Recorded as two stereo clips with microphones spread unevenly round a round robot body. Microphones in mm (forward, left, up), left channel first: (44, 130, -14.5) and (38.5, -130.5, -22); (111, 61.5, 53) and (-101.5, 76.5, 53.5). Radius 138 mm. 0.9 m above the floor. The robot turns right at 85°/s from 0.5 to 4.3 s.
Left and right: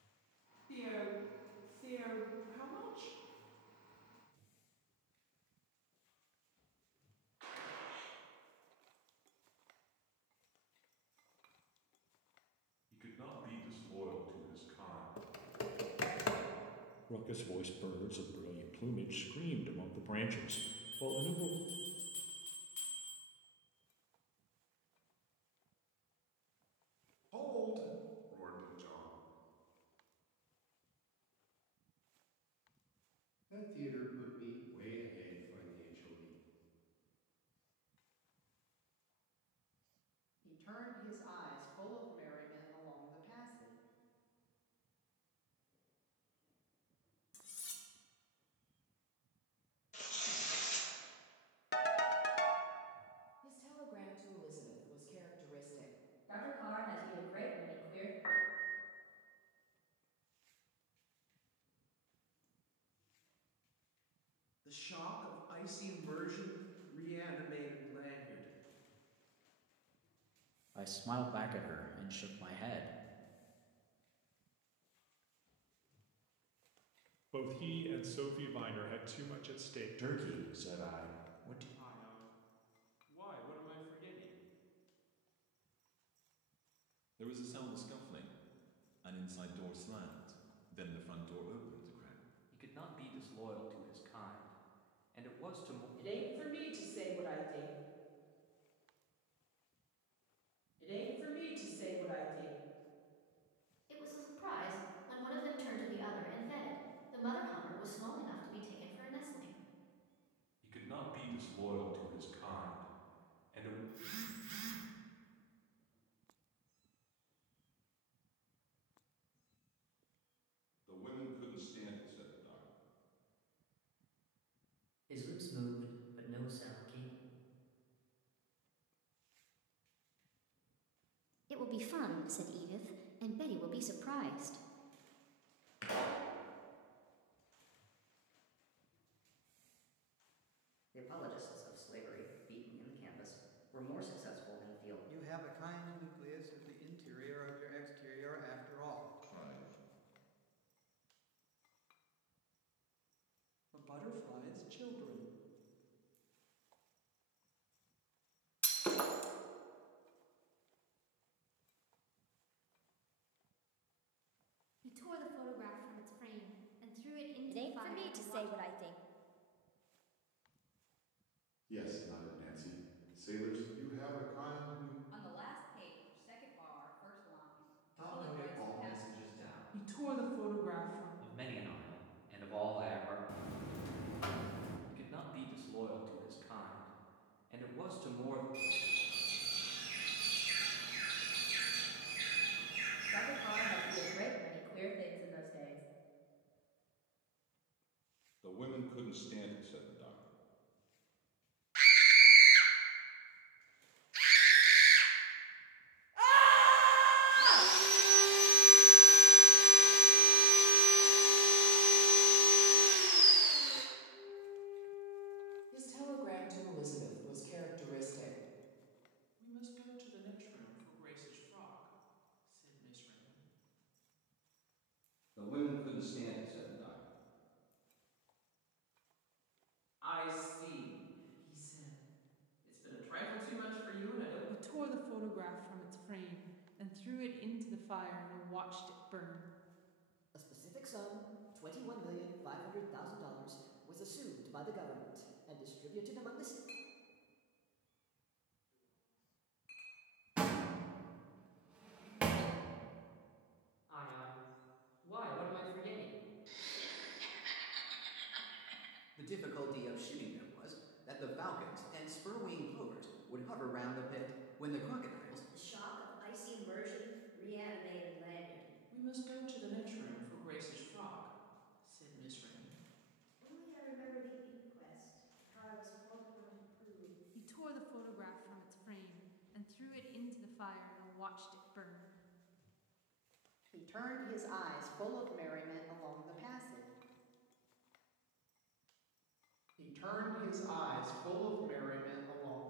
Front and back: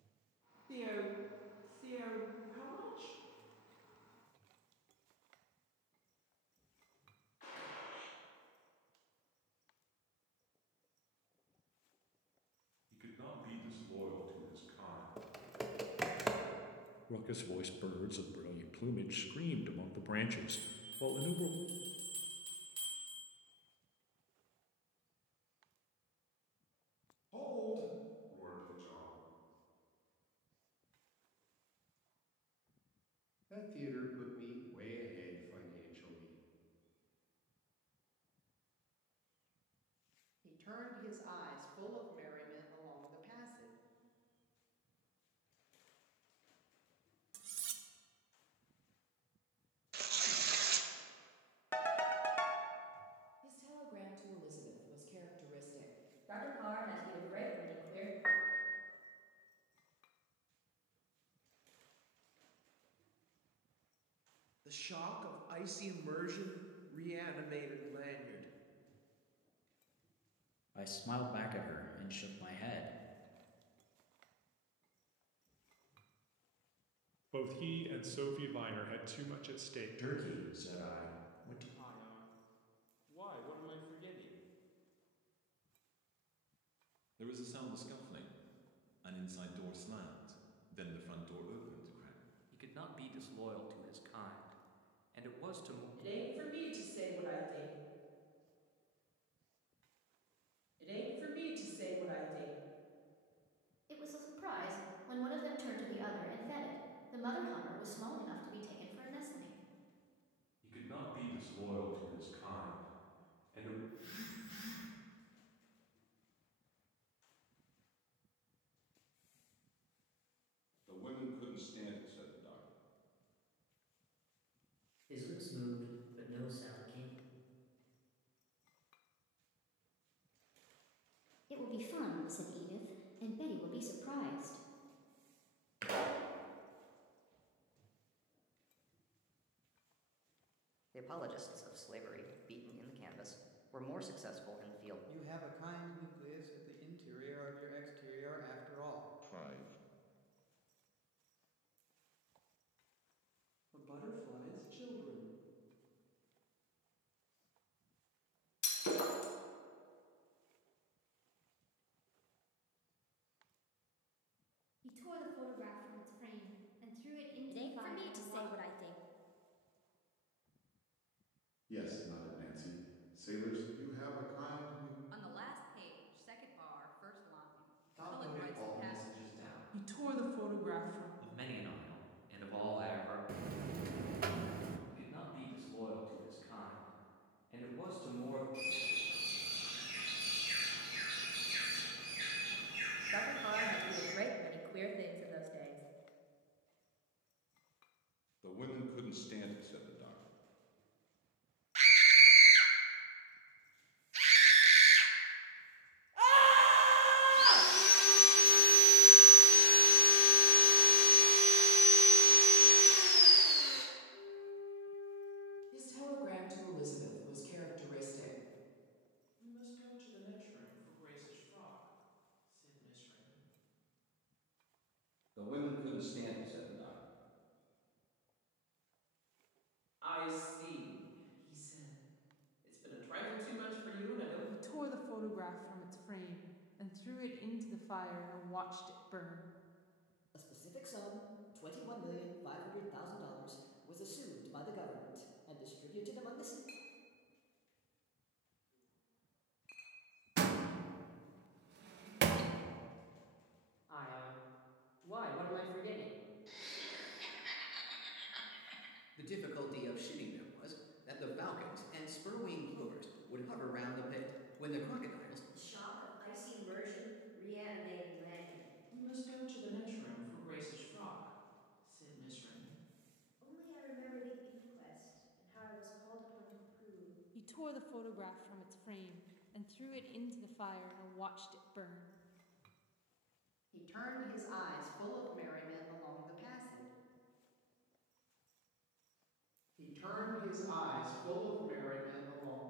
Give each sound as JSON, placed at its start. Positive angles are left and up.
{"t": 0.7, "sound": "a woman speaking", "azimuth_deg": 100, "distance_m": 1.2}
{"t": 7.4, "sound": "a gunshot", "azimuth_deg": -60, "distance_m": 1.7}
{"t": 12.9, "sound": "a man speaking", "azimuth_deg": 175, "distance_m": 1.2}
{"t": 15.2, "sound": "typing on a keyboard", "azimuth_deg": 85, "distance_m": 0.5}
{"t": 17.1, "sound": "a man speaking", "azimuth_deg": 25, "distance_m": 0.6}
{"t": 20.5, "sound": "a bell", "azimuth_deg": 110, "distance_m": 3.0}
{"t": 27.3, "sound": "a man speaking", "azimuth_deg": -65, "distance_m": 1.6}
{"t": 33.5, "sound": "a man speaking", "azimuth_deg": 80, "distance_m": 1.8}
{"t": 40.4, "sound": "a woman speaking", "azimuth_deg": 130, "distance_m": 1.2}
{"t": 47.3, "sound": "cutlery clinking", "azimuth_deg": 140, "distance_m": 0.5}
{"t": 49.9, "sound": "tearing paper", "azimuth_deg": 150, "distance_m": 0.6}
{"t": 51.7, "sound": "a ringtone", "azimuth_deg": 70, "distance_m": 0.5}
{"t": 53.4, "sound": "a woman speaking", "azimuth_deg": 170, "distance_m": 0.9}
{"t": 56.3, "sound": "a woman speaking", "azimuth_deg": 105, "distance_m": 2.0}
{"t": 58.2, "sound": "a piano", "azimuth_deg": 80, "distance_m": 1.0}
{"t": 64.7, "sound": "a woman speaking", "azimuth_deg": 135, "distance_m": 0.9}
{"t": 70.8, "sound": "a man speaking", "azimuth_deg": -25, "distance_m": 0.6}
{"t": 77.3, "sound": "a man speaking", "azimuth_deg": -145, "distance_m": 0.6}
{"t": 80.0, "sound": "a man speaking", "azimuth_deg": -30, "distance_m": 0.9}
{"t": 81.8, "sound": "a man speaking", "azimuth_deg": 65, "distance_m": 1.0}
{"t": 87.2, "sound": "a man speaking", "azimuth_deg": -145, "distance_m": 0.8}
{"t": 92.5, "sound": "a man speaking", "azimuth_deg": 175, "distance_m": 0.8}
{"t": 96.0, "sound": "a woman speaking", "azimuth_deg": 175, "distance_m": 2.0}
{"t": 100.8, "sound": "a woman speaking", "azimuth_deg": 140, "distance_m": 2.5}
{"t": 103.9, "sound": "a woman speaking", "azimuth_deg": 100, "distance_m": 2.5}
{"t": 110.6, "sound": "a man speaking", "azimuth_deg": -105, "distance_m": 1.8}
{"t": 113.9, "sound": "a phone buzzing", "azimuth_deg": -75, "distance_m": 1.0}
{"t": 120.9, "sound": "a man speaking", "azimuth_deg": 60, "distance_m": 2.0}
{"t": 125.1, "sound": "a man speaking", "azimuth_deg": -125, "distance_m": 2.0}
{"t": 131.5, "sound": "a woman speaking", "azimuth_deg": -65, "distance_m": 0.6}
{"t": 135.8, "sound": "a pop", "azimuth_deg": 130, "distance_m": 1.2}
{"t": 140.9, "sound": "a man speaking", "azimuth_deg": 90, "distance_m": 1.0}
{"t": 145.1, "sound": "a man speaking", "azimuth_deg": -125, "distance_m": 0.7}
{"t": 149.2, "sound": "a man speaking", "azimuth_deg": 75, "distance_m": 0.8}
{"t": 153.7, "sound": "a woman speaking", "azimuth_deg": -105, "distance_m": 1.0}
{"t": 158.6, "sound": "breaking glass", "azimuth_deg": 10, "distance_m": 1.0}
{"t": 164.8, "sound": "a woman speaking", "azimuth_deg": -125, "distance_m": 1.0}
{"t": 167.5, "sound": "a woman speaking", "azimuth_deg": -30, "distance_m": 0.5}
{"t": 171.7, "sound": "a man speaking", "azimuth_deg": 55, "distance_m": 1.8}
{"t": 173.8, "sound": "a man speaking", "azimuth_deg": -175, "distance_m": 2.0}
{"t": 175.1, "sound": "a woman speaking", "azimuth_deg": 155, "distance_m": 1.0}
{"t": 178.0, "sound": "a man speaking", "azimuth_deg": 105, "distance_m": 3.0}
{"t": 179.7, "sound": "a woman speaking", "azimuth_deg": 175, "distance_m": 1.1}
{"t": 181.2, "sound": "a man speaking", "azimuth_deg": 180, "distance_m": 1.2}
{"t": 183.3, "sound": "a buzzer", "azimuth_deg": 125, "distance_m": 0.6}
{"t": 184.9, "sound": "a man speaking", "azimuth_deg": -65, "distance_m": 1.0}
{"t": 188.5, "sound": "a bird", "azimuth_deg": -140, "distance_m": 2.5}
{"t": 193.1, "sound": "a woman speaking", "azimuth_deg": 150, "distance_m": 1.0}
{"t": 198.4, "sound": "a man speaking", "azimuth_deg": 25, "distance_m": 0.9}
{"t": 201.8, "sound": "a scream", "azimuth_deg": -135, "distance_m": 0.6}
{"t": 207.3, "sound": "sawing", "azimuth_deg": 40, "distance_m": 1.4}
{"t": 214.1, "sound": "a flute", "azimuth_deg": 25, "distance_m": 0.6}
{"t": 215.7, "sound": "a woman speaking", "azimuth_deg": 15, "distance_m": 1.5}
{"t": 219.4, "sound": "a woman speaking", "azimuth_deg": -65, "distance_m": 2.0}
{"t": 225.4, "sound": "a man speaking", "azimuth_deg": 145, "distance_m": 1.3}
{"t": 230.0, "sound": "a woman speaking", "azimuth_deg": 120, "distance_m": 3.0}
{"t": 234.5, "sound": "a woman speaking", "azimuth_deg": -60, "distance_m": 0.6}
{"t": 240.3, "sound": "a man speaking", "azimuth_deg": -35, "distance_m": 0.8}
{"t": 246.7, "sound": "a clink", "azimuth_deg": 45, "distance_m": 1.9}
{"t": 250.4, "sound": "a door slam", "azimuth_deg": -175, "distance_m": 0.5}
{"t": 253.9, "sound": "a man speaking", "azimuth_deg": 70, "distance_m": 1.8}
{"t": 256.5, "sound": "laughter", "azimuth_deg": -95, "distance_m": 1.1}
{"t": 259.2, "sound": "a man speaking", "azimuth_deg": 10, "distance_m": 1.0}
{"t": 265.5, "sound": "a woman speaking", "azimuth_deg": -145, "distance_m": 2.5}
{"t": 268.9, "sound": "a woman speaking", "azimuth_deg": -70, "distance_m": 2.0}
{"t": 273.4, "sound": "a woman speaking", "azimuth_deg": 65, "distance_m": 3.0}
{"t": 277.4, "sound": "a woman speaking", "azimuth_deg": 60, "distance_m": 0.5}
{"t": 283.7, "sound": "a woman speaking", "azimuth_deg": -15, "distance_m": 1.3}
{"t": 289.8, "sound": "a woman speaking", "azimuth_deg": -125, "distance_m": 2.0}